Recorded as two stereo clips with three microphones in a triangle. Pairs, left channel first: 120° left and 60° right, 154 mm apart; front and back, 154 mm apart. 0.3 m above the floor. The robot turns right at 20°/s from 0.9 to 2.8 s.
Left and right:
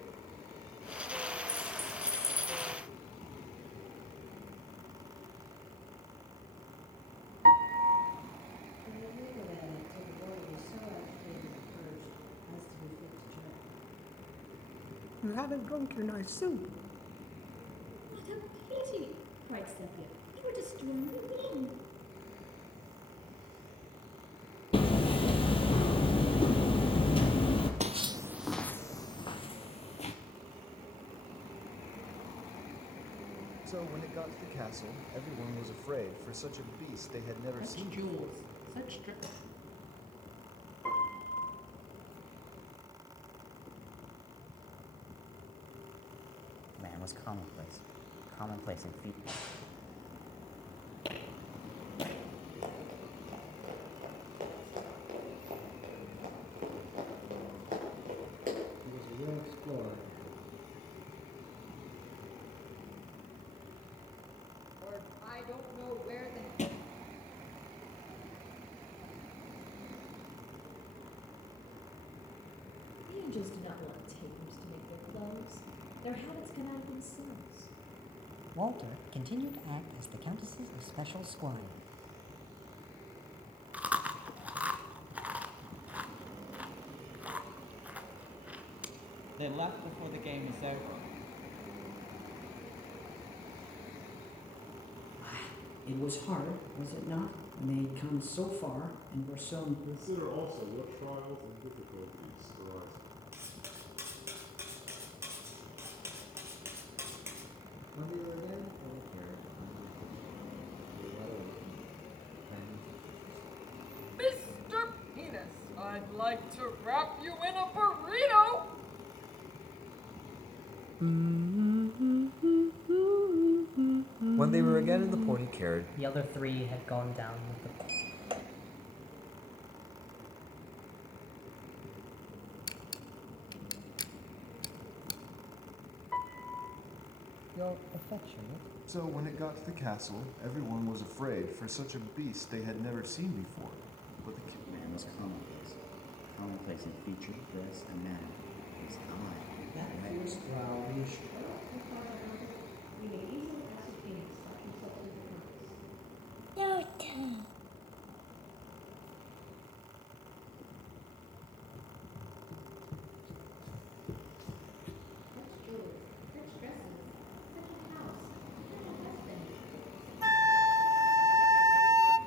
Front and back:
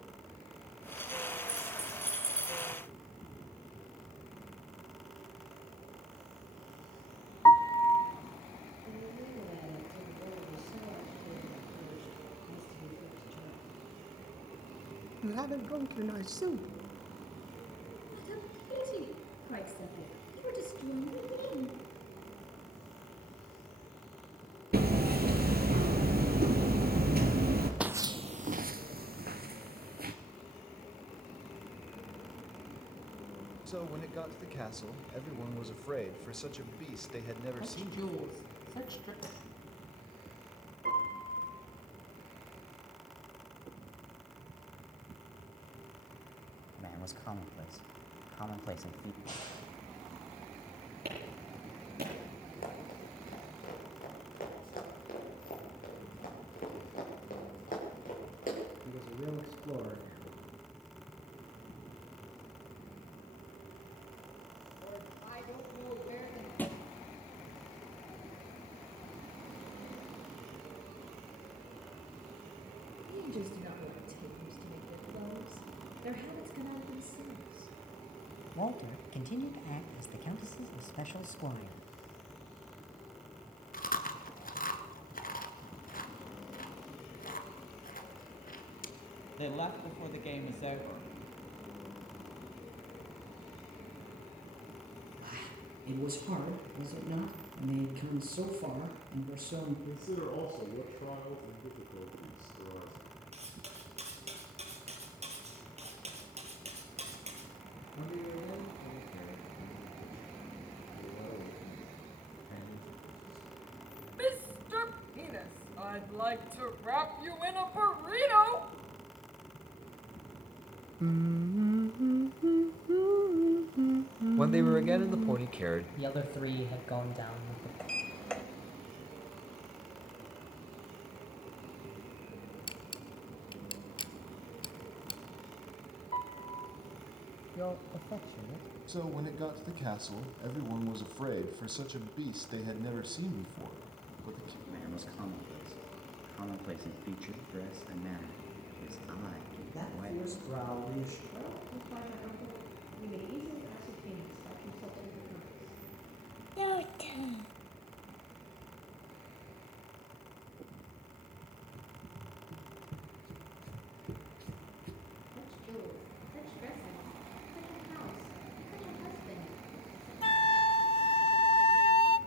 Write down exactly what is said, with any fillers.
You haven't drunk your nice soup. What a pity, cried Sepia. You were destroying the ring. So when it got to the castle, everyone was afraid, for such a beast they had never such seen jewels, before. Such dripping. Man was commonplace. Commonplace and feeble. He was a real explorer. I don't know where the heck. The angels do not want takers to make their clothes. Their habits come out of themselves. Walter continued to act as the Countess's special squire. They left before the game was over. It was hard, was it not? When they had come so far and were so... Consider also what trials and difficulties arise. How many were there? Mister Penis, I'd like to wrap you in a burrito! When they were again in the pony carriage, the other three had gone down with the... You're affectionate. So when it got to the castle, everyone was afraid, for such a beast they had never seen before. But the cute man was commonplace. Commonplace in feature, dress, and manner. His eye. That fierce brow reassured. We may easily ascertain such and such as the compass. No time. Such jewels, such dresses, such a house, such a husband.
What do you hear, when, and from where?
1.5 s keys jangling: 145° right, 6.5 m; by 2.7 s 120° right, 6.5 m
7.5 s a piano: 70° right, 0.9 m
8.8 s a woman speaking: 135° right, 8 m
15.2 s a man speaking: 175° left, 1.0 m
18.1 s a woman speaking: 25° right, 3.5 m
24.7 s hammering: 175° left, 3 m
27.8 s footsteps: 95° right, 0.8 m; by 30.1 s 165° left, 2.0 m
33.7 s a man speaking: 85° right, 1.3 m
37.6 s a woman speaking: 60° right, 2.5 m
39.2 s tapping: 55° right, 8.5 m
40.9 s a piano: 165° right, 4.5 m
46.8 s a man speaking: 55° left, 1.5 m
49.2 s a crack: 35° left, 7.5 m
51.0 s a clap: straight behind, 8.5 m
52.6 s running footsteps: 20° right, 6.5 m; by 58.6 s 30° right, 11 m
58.9 s a man speaking: 115° right, 4 m
64.8 s a woman speaking: 35° left, 4.5 m
66.6 s a thud: 80° left, 2 m
73.1 s a woman speaking: 170° left, 6 m
78.5 s a man speaking: 15° right, 1.8 m
83.7 s chewing: 20° left, 1.6 m
89.4 s a woman speaking: 30° right, 1.6 m
95.2 s a man speaking: 165° right, 7 m
99.8 s a man speaking: 30° right, 3.5 m
103.3 s cutlery clinking: 135° right, 4 m
108.0 s a man speaking: 5° right, 4 m
114.2 s a shout: 130° right, 0.9 m
121.0 s singing: 115° right, 0.7 m
124.4 s a man speaking: 110° right, 1.0 m
126.0 s a man speaking: 45° left, 1.6 m
127.8 s a sliding door: 80° right, 1.3 m
132.7 s a camera shutter: 55° left, 0.8 m
136.1 s a piano: 35° left, 0.9 m
137.6 s a man speaking: 55° right, 1.1 m
138.9 s a man speaking: 130° right, 1.9 m
144.7 s a man speaking: 95° left, 4 m
149.7 s a man speaking: 70° right, 7.5 m
151.3 s a woman speaking: 95° right, 6 m
156.6 s a child speaking: 25° right, 0.6 m
161.8 s running footsteps: 170° left, 4 m; by 165.0 s 160° right, 1.7 m
165.3 s a woman speaking: 85° right, 5.5 m
170.2 s a flute: 5° right, 0.6 m